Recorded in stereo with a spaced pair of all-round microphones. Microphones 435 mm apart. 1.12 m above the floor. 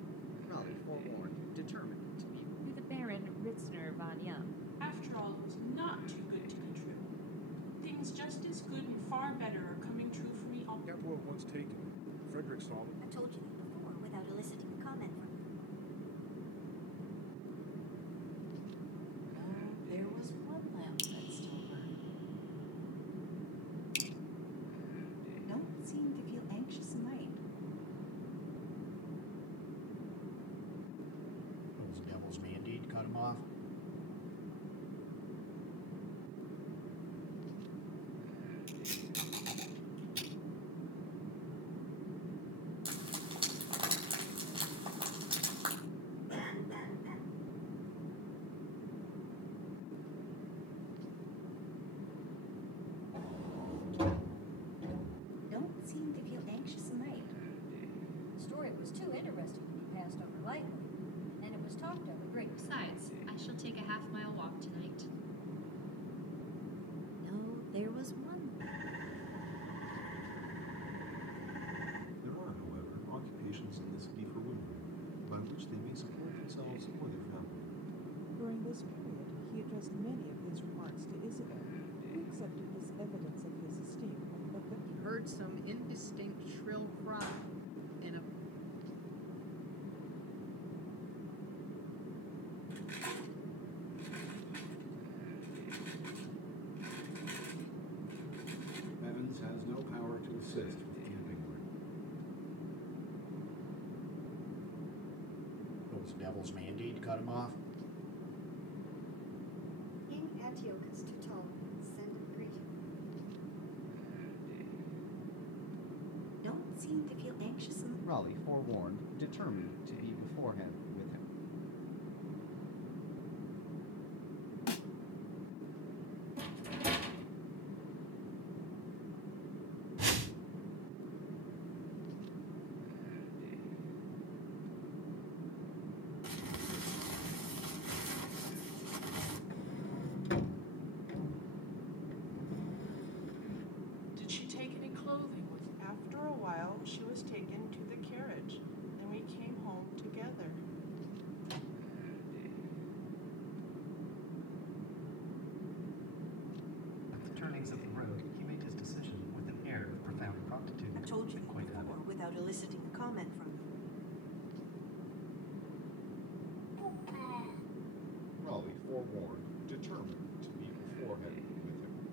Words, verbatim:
Raleigh, forewarned, determined to be with the Baron Ritzner von Young. After all, it was not too good to be true. Things just as good and far better are coming true for me all. The Emperor once taken. Frederick saw them. I told you that before, without eliciting a comment from you. Uh, there was one lamp that still burned. Don't seem to feel anxious in mind. Was the devil's mandate cut him off? Don't seem to feel anxious in mind. The story was too interesting to be passed over lightly. And it was talked of a great. Besides, I shall take a half-mile walk tonight. No, there was one. There are, however, occupations in the city for women, by which they may support themselves or their family. During this period, he addressed many of his remarks to Isabel, who accepted this evidence of his esteem. He heard some indistinct shrill cry, and a has no power to assist with camping work. Was the devil's mandate cut him off? King Antiochus Tertullus sendeth greeting. Don't seem to feel anxious in Raleigh, forewarned, determined to be beforehand with him. After a while, she was taken to the carriage, and we came home together. At the turnings of the road, he made his decision with an air of profound promptitude. I told you quite before, without eliciting a comment from you. Raleigh, forewarned, determined to be beforehand with him.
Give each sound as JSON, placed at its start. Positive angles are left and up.
{"t": 0.5, "sound": "a man speaking", "side_deg": 30, "distance_m": 1.1}
{"t": 2.6, "sound": "a woman speaking", "side_deg": -5, "distance_m": 1.8}
{"t": 4.8, "sound": "a woman speaking", "side_deg": 60, "distance_m": 4.0}
{"t": 10.9, "sound": "a man speaking", "side_deg": -25, "distance_m": 0.8}
{"t": 13.0, "sound": "a woman speaking", "side_deg": -45, "distance_m": 3.0}
{"t": 19.3, "sound": "a woman speaking", "side_deg": -70, "distance_m": 4.0}
{"t": 21.0, "sound": "dripping", "side_deg": 45, "distance_m": 1.0}
{"t": 25.4, "sound": "a woman speaking", "side_deg": 60, "distance_m": 3.0}
{"t": 31.8, "sound": "a man speaking", "side_deg": 55, "distance_m": 1.6}
{"t": 38.7, "sound": "tape being pulled", "side_deg": -30, "distance_m": 5.0}
{"t": 42.9, "sound": "frying", "side_deg": -10, "distance_m": 6.0}
{"t": 46.3, "sound": "a cough", "side_deg": 25, "distance_m": 8.0}
{"t": 53.1, "sound": "a sliding door", "side_deg": -10, "distance_m": 8.5}
{"t": 55.5, "sound": "a woman speaking", "side_deg": -20, "distance_m": 7.0}
{"t": 58.4, "sound": "a woman speaking", "side_deg": -70, "distance_m": 5.0}
{"t": 62.6, "sound": "a woman speaking", "side_deg": -80, "distance_m": 4.5}
{"t": 67.2, "sound": "a woman speaking", "side_deg": -30, "distance_m": 1.1}
{"t": 68.6, "sound": "a bird", "side_deg": -30, "distance_m": 6.5}
{"t": 72.2, "sound": "a man speaking", "side_deg": -50, "distance_m": 3.0}
{"t": 78.4, "sound": "a woman speaking", "side_deg": -10, "distance_m": 0.7}
{"t": 84.9, "sound": "a woman speaking", "side_deg": -30, "distance_m": 1.1}
{"t": 87.2, "sound": "a gunshot", "side_deg": 35, "distance_m": 4.0}
{"t": 92.7, "sound": "cutlery clinking", "side_deg": -65, "distance_m": 7.0}
{"t": 99.0, "sound": "a man speaking", "side_deg": -5, "distance_m": 9.0}
{"t": 105.9, "sound": "a man speaking", "side_deg": 0, "distance_m": 4.0}
{"t": 110.1, "sound": "a woman speaking", "side_deg": 35, "distance_m": 4.5}
{"t": 116.4, "sound": "a woman speaking", "side_deg": -30, "distance_m": 3.5}
{"t": 118.0, "sound": "a man speaking", "side_deg": 55, "distance_m": 0.7}
{"t": 124.7, "sound": "a snare drum", "side_deg": 65, "distance_m": 0.7}
{"t": 126.4, "sound": "a rattle", "side_deg": -20, "distance_m": 3.0}
{"t": 130.0, "sound": "a whoosh", "side_deg": -60, "distance_m": 1.1}
{"t": 136.2, "sound": "crumpling", "side_deg": -50, "distance_m": 1.6}
{"t": 139.5, "sound": "a sliding door", "side_deg": 25, "distance_m": 0.7}
{"t": 144.2, "sound": "a woman speaking", "side_deg": -60, "distance_m": 4.5}
{"t": 145.8, "sound": "a woman speaking", "side_deg": 80, "distance_m": 2.0}
{"t": 151.4, "sound": "a microwave", "side_deg": -35, "distance_m": 1.6}
{"t": 157.1, "sound": "a man speaking", "side_deg": -50, "distance_m": 9.0}
{"t": 160.9, "sound": "a woman speaking", "side_deg": -55, "distance_m": 3.0}
{"t": 166.8, "sound": "a child speaking", "side_deg": -50, "distance_m": 6.5}
{"t": 168.4, "sound": "a man speaking", "side_deg": -15, "distance_m": 4.0}